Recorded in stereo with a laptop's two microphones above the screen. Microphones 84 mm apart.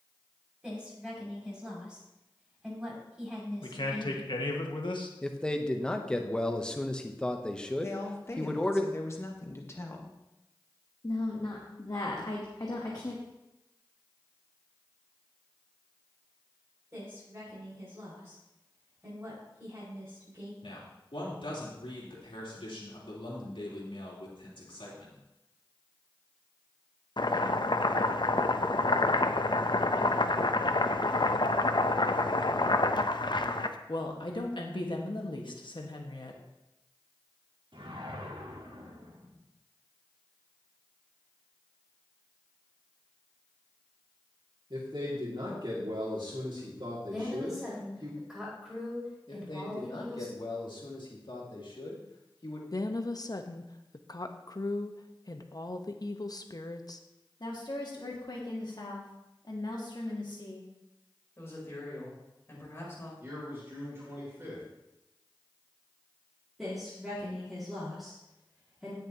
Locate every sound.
0.6 s a woman speaking: 10° right (ahead or behind), 6.5 m
3.6 s a man speaking: 65° left (ahead or behind), 1.5 m
5.2 s a man speaking: 10° left (ahead or behind), 0.8 m
7.8 s a woman speaking: 30° left (ahead or behind), 1.2 m
11.0 s a woman speaking: 45° left (ahead or behind), 1.2 m
16.9 s a woman speaking: 30° right (ahead or behind), 6 m
20.6 s a man speaking: 80° left, 3.5 m
27.2 s chopping: 60° left (ahead or behind), 0.7 m
33.9 s a woman speaking: 65° left (ahead or behind), 1.5 m
37.7 s a whoosh: 75° right (ahead or behind), 1.5 m
44.7 s a man speaking: 65° right (ahead or behind), 2.5 m
47.1 s a woman speaking: 5° right (ahead or behind), 4.5 m
49.3 s a man speaking: 65° left (ahead or behind), 2 m
52.7 s a woman speaking: 45° left (ahead or behind), 1.0 m
57.4 s a woman speaking: 55° left (ahead or behind), 2 m
61.4 s a woman speaking: 30° left (ahead or behind), 3.5 m
63.2 s a man speaking: 30° right (ahead or behind), 3 m
66.6 s a woman speaking: centre (ahead or behind), 2.5 m